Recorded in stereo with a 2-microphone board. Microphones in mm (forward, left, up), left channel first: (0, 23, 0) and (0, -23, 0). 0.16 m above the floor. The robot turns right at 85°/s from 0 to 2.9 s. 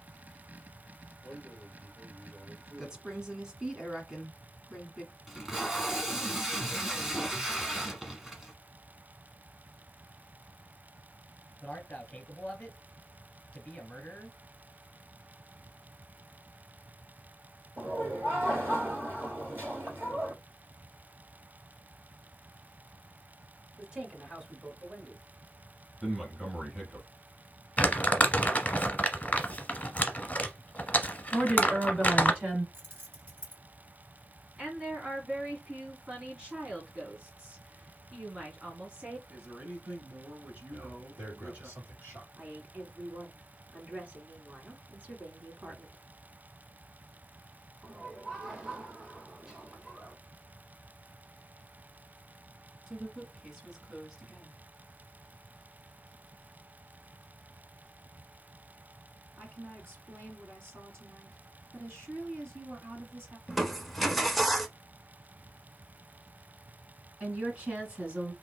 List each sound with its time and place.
1.2 s a man speaking: 115° left, 2.5 m; by 3.8 s 105° right, 2.5 m
2.8 s a woman speaking: 10° right (ahead or behind), 1.3 m; by 5.1 s 15° right (ahead or behind), 1.3 m
5.3 s tape being pulled: 10° right (ahead or behind), 1.1 m
11.6 s a man speaking: 20° left (ahead or behind), 1.3 m
17.8 s laughter: 60° right (ahead or behind), 2.5 m
23.8 s a man speaking: 25° right (ahead or behind), 1.1 m
26.0 s a man speaking: 5° right (ahead or behind), 1.3 m
27.8 s crumpling: 30° left (ahead or behind), 1.0 m
31.3 s a woman speaking: 30° right (ahead or behind), 1.9 m
32.7 s keys jangling: 60° right (ahead or behind), 1.8 m
34.6 s a woman speaking: 25° right (ahead or behind), 1.8 m
39.3 s a man speaking: 40° right (ahead or behind), 1.6 m
40.7 s a man speaking: 60° right (ahead or behind), 2.5 m
42.4 s a woman speaking: 40° right (ahead or behind), 1.3 m
47.8 s laughter: 15° right (ahead or behind), 1.5 m
52.9 s a woman speaking: 10° right (ahead or behind), 1.6 m
59.4 s a woman speaking: 55° right (ahead or behind), 2.5 m
63.5 s crushing: centre (ahead or behind), 0.6 m
67.2 s a woman speaking: 35° right (ahead or behind), 2.0 m